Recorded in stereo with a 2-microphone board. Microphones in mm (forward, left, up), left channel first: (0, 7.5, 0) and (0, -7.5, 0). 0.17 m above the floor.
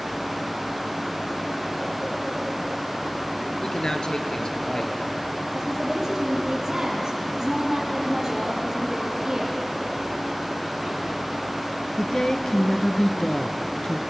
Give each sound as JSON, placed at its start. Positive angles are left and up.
{"t": 3.6, "sound": "a man speaking", "side_deg": 60, "distance_m": 3.0}
{"t": 5.5, "sound": "a woman speaking", "side_deg": -35, "distance_m": 6.0}
{"t": 12.0, "sound": "a woman speaking", "side_deg": 40, "distance_m": 2.0}